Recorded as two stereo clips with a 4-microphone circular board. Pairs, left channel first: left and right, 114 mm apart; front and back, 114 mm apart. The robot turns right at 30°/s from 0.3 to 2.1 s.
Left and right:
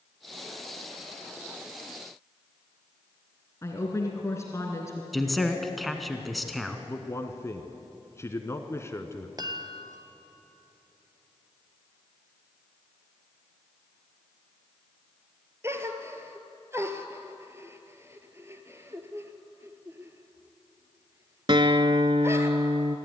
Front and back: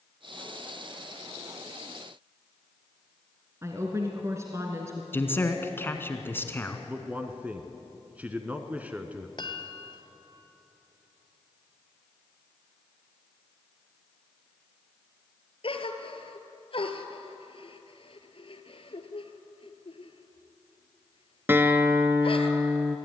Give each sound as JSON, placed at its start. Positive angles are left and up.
{"t": 3.6, "sound": "a woman speaking", "azimuth_deg": 135, "distance_m": 2.0}
{"t": 5.1, "sound": "a man speaking", "azimuth_deg": 0, "distance_m": 1.4}
{"t": 6.9, "sound": "a man speaking", "azimuth_deg": 120, "distance_m": 1.3}
{"t": 9.4, "sound": "a chime", "azimuth_deg": -45, "distance_m": 1.5}
{"t": 15.6, "sound": "a gasp", "azimuth_deg": -25, "distance_m": 1.4}
{"t": 21.5, "sound": "a guitar", "azimuth_deg": -115, "distance_m": 0.9}